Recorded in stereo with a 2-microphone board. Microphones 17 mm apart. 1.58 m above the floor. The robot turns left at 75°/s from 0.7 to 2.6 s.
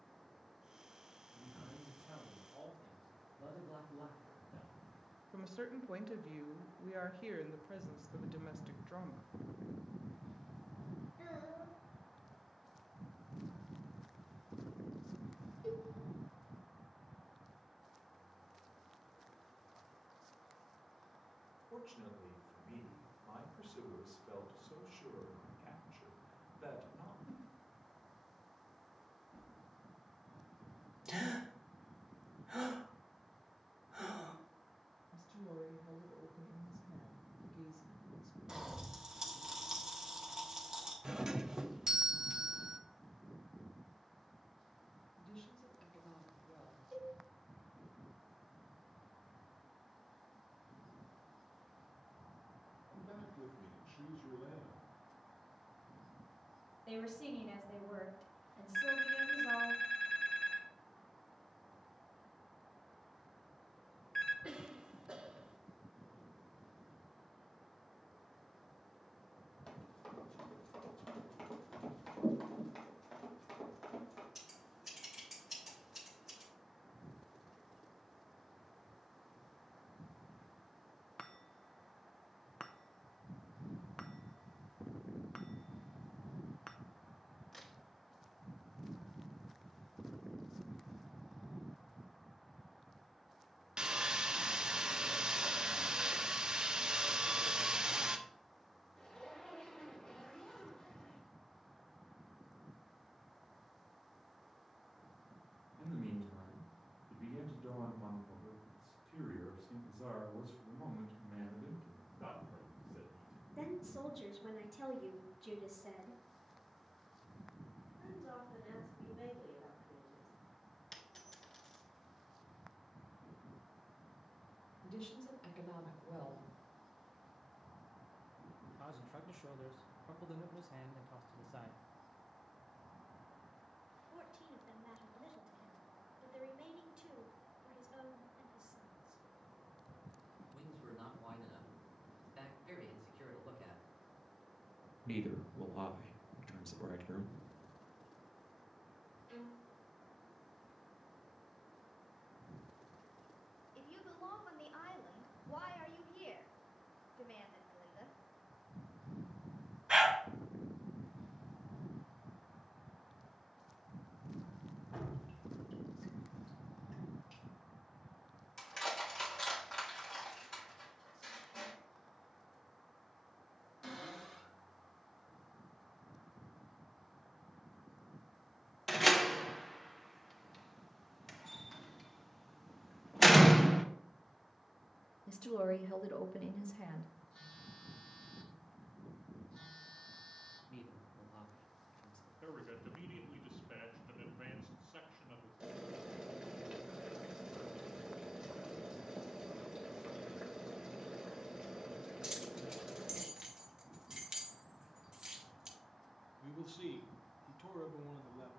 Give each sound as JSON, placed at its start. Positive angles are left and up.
{"t": 1.3, "sound": "a man speaking", "azimuth_deg": -140, "distance_m": 3.0}
{"t": 5.3, "sound": "a woman speaking", "side_deg": -25, "distance_m": 0.6}
{"t": 11.2, "sound": "a child speaking", "side_deg": 55, "distance_m": 1.4}
{"t": 15.6, "sound": "a cowbell", "side_deg": 35, "distance_m": 2.5}
{"t": 21.7, "sound": "a man speaking", "side_deg": 5, "distance_m": 2.5}
{"t": 27.3, "sound": "a whoosh", "side_deg": -45, "distance_m": 1.7}
{"t": 31.1, "sound": "a gasp", "side_deg": -30, "distance_m": 3.0}
{"t": 35.1, "sound": "a woman speaking", "side_deg": 25, "distance_m": 4.5}
{"t": 38.5, "sound": "a pop", "side_deg": -35, "distance_m": 1.9}
{"t": 41.0, "sound": "a doorbell", "side_deg": -40, "distance_m": 0.6}
{"t": 45.2, "sound": "a woman speaking", "side_deg": 50, "distance_m": 1.5}
{"t": 46.9, "sound": "a cowbell", "side_deg": -40, "distance_m": 3.0}
{"t": 52.9, "sound": "a man speaking", "side_deg": 55, "distance_m": 4.5}
{"t": 56.9, "sound": "a woman speaking", "side_deg": 10, "distance_m": 2.5}
{"t": 58.7, "sound": "a phone ringing", "side_deg": 35, "distance_m": 1.0}
{"t": 64.4, "sound": "a cough", "side_deg": -65, "distance_m": 0.9}
{"t": 69.7, "sound": "running footsteps", "side_deg": 55, "distance_m": 2.5}
{"t": 74.3, "sound": "scissors", "side_deg": -10, "distance_m": 3.5}
{"t": 81.2, "sound": "a chime", "side_deg": 45, "distance_m": 0.6}
{"t": 87.5, "sound": "a crack", "side_deg": 15, "distance_m": 1.2}
{"t": 93.8, "sound": "sawing", "side_deg": -60, "distance_m": 0.6}
{"t": 99.0, "sound": "a zipper", "side_deg": 65, "distance_m": 2.0}
{"t": 105.8, "sound": "a man speaking", "side_deg": 5, "distance_m": 2.0}
{"t": 112.2, "sound": "a man speaking", "side_deg": -10, "distance_m": 2.5}
{"t": 113.6, "sound": "a woman speaking", "side_deg": 5, "distance_m": 2.5}
{"t": 118.0, "sound": "a woman speaking", "side_deg": 15, "distance_m": 2.5}
{"t": 120.9, "sound": "a dropped coin", "side_deg": 25, "distance_m": 1.6}
{"t": 124.8, "sound": "a woman speaking", "side_deg": 60, "distance_m": 2.0}
{"t": 128.8, "sound": "a man speaking", "side_deg": -15, "distance_m": 0.5}
{"t": 134.1, "sound": "a woman speaking", "side_deg": -60, "distance_m": 1.3}
{"t": 140.5, "sound": "a man speaking", "side_deg": -20, "distance_m": 3.5}
{"t": 145.1, "sound": "a man speaking", "side_deg": 20, "distance_m": 0.8}
{"t": 149.3, "sound": "a violin", "side_deg": 15, "distance_m": 1.1}
{"t": 153.8, "sound": "a woman speaking", "side_deg": 65, "distance_m": 1.0}
{"t": 159.9, "sound": "a dog barking", "side_deg": -45, "distance_m": 2.5}
{"t": 164.9, "sound": "dripping", "side_deg": -5, "distance_m": 3.5}
{"t": 168.6, "sound": "crushing", "side_deg": 35, "distance_m": 2.0}
{"t": 173.8, "sound": "a cupboard door", "side_deg": 20, "distance_m": 1.9}
{"t": 178.9, "sound": "a door slam", "side_deg": 5, "distance_m": 0.6}
{"t": 185.3, "sound": "a woman speaking", "side_deg": 60, "distance_m": 0.8}
{"t": 187.3, "sound": "a phone buzzing", "side_deg": 65, "distance_m": 1.8}
{"t": 190.7, "sound": "a man speaking", "side_deg": 70, "distance_m": 1.1}
{"t": 192.4, "sound": "a man speaking", "side_deg": -50, "distance_m": 1.1}
{"t": 195.6, "sound": "boiling", "side_deg": -55, "distance_m": 1.7}
{"t": 202.2, "sound": "keys jangling", "side_deg": -40, "distance_m": 1.3}
{"t": 206.4, "sound": "a man speaking", "side_deg": 20, "distance_m": 1.2}